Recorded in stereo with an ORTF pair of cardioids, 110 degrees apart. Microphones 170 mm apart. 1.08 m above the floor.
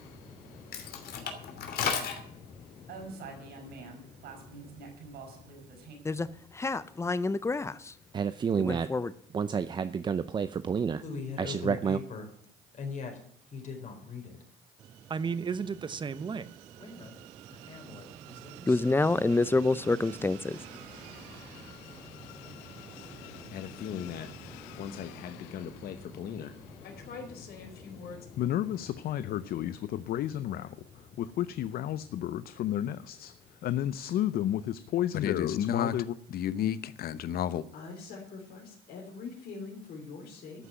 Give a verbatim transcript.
Other side of the young man, clasping his neck convulsively with his hand. There's a hat lying in the grass. I had a feeling that forward. once I had begun to play for Polina, I should wreck my own. And yet, he did not read it. I mean, isn't it the same length? He was now in miserable circumstances. I had a feeling that once I had begun to play for Polina, I tried to say a few words. Minerva supplied Hercules with a brazen rattle, with which he roused the birds from their nests, and then slew them with his poisoned arrows. But it is not the unique and novel. I sacrifice every feeling for your sake.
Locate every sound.
0.7 s keys jangling: 65° left, 3 m
2.9 s a woman speaking: 70° right, 6 m
6.0 s a man speaking: 15° left, 0.5 m
8.1 s a man speaking: 30° right, 0.5 m
11.0 s a woman speaking: 45° left, 4.5 m
15.1 s a man speaking: 30° right, 0.8 m
16.8 s a man speaking: 30° left, 5 m
18.7 s a man speaking: 15° left, 0.5 m
23.5 s a man speaking: 65° left, 1.2 m
26.8 s a woman speaking: 65° left, 4.5 m
28.4 s a man speaking: 65° left, 0.6 m
35.1 s a man speaking: 65° left, 0.9 m
37.7 s a woman speaking: 65° left, 4 m